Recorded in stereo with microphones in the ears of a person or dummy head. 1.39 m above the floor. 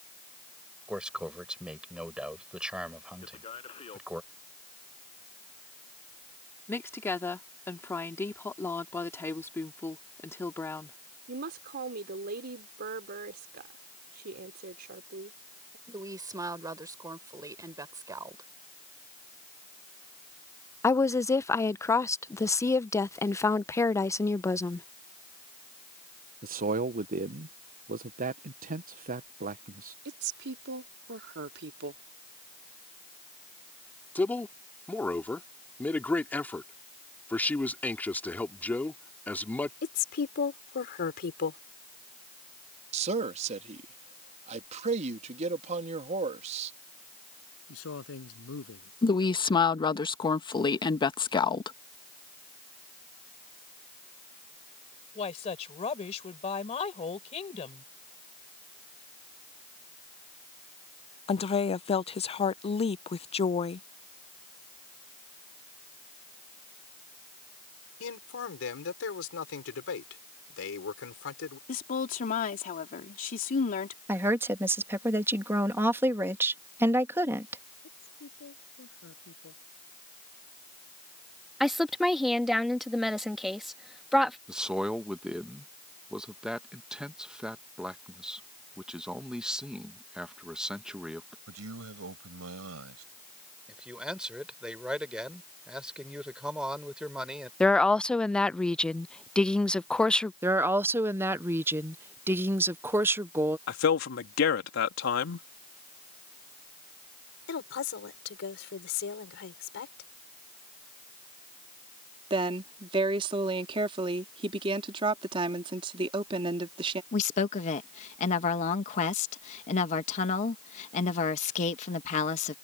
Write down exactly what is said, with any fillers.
Gorse coverts make, no doubt, the charm of hunting. But mix together and fry in deep hot lard by the tablespoonful until brown. You must call me the Lady Berberisca, she answered sharply. Louise smiled rather scornfully, and Beth scowled. I was as if I had crossed the sea of death and found paradise in your bosom. The soil within was of that intense fat blackness. Its people were her people. Tybalt, moreover, made a great effort, for she was anxious to help Jo as much. Its people were her people. Sir, said he, I pray you to get upon your horse. He saw things moving. Louise smiled rather scornfully, and Beth scowled. Why, such rubbish would buy my whole kingdom. Andrea felt his heart leap with joy. He informed them that there was nothing to debate. They were confronted with this bold surmise, however, she soon learned. I heard, said Missus Pepper, that you'd grown awfully rich, and I couldn't. I slipped my hand down into the medicine case, brought... The soil within was of that intense fat blackness which is only seen after a century of... But you have opened my eyes. If you answer it, they write again, asking you to come on with your money and... There are also in that region diggings of coarser... There are also in that region diggings of coarser gold... I fell from a garret that time. It'll puzzle it to go through the ceiling, I expect. Then, very slowly and carefully, he began to drop the diamonds into the open end of the ship. We spoke of it, and of our long quest, and of our tunnel, and of our escape from the palace of...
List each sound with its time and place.
0.9 s a man speaking: centre (ahead or behind)
3.2 s a man speaking: 35° left (ahead or behind)
6.7 s a woman speaking: 15° left (ahead or behind)
11.3 s a woman speaking: 55° right (ahead or behind)
15.9 s a woman speaking: 20° right (ahead or behind)
20.8 s a woman speaking: 15° left (ahead or behind)
26.4 s a man speaking: 45° right (ahead or behind)
30.1 s a woman speaking: 65° right (ahead or behind)
34.1 s a man speaking: 10° left (ahead or behind)
39.8 s a woman speaking: 60° left (ahead or behind)
42.9 s a man speaking: 40° right (ahead or behind)
47.7 s a man speaking: 90° left
49.0 s a woman speaking: 25° left (ahead or behind)
55.1 s a woman speaking: 40° left (ahead or behind)
61.3 s a woman speaking: 35° left (ahead or behind)
68.0 s a man speaking: 85° left
71.7 s a woman speaking: 50° left (ahead or behind)
74.1 s a woman speaking: 10° right (ahead or behind)
77.8 s a woman speaking: 85° left
81.6 s a woman speaking: centre (ahead or behind)
84.5 s a man speaking: 5° right (ahead or behind)
91.5 s a man speaking: 85° right
93.7 s a man speaking: 5° right (ahead or behind)
97.6 s a woman speaking: 5° left (ahead or behind)
100.4 s a woman speaking: 10° right (ahead or behind)
103.7 s a man speaking: 75° left (ahead or behind)
107.5 s a woman speaking: 75° left (ahead or behind)
112.3 s a woman speaking: 30° right (ahead or behind)
117.1 s a woman speaking: 40° left (ahead or behind)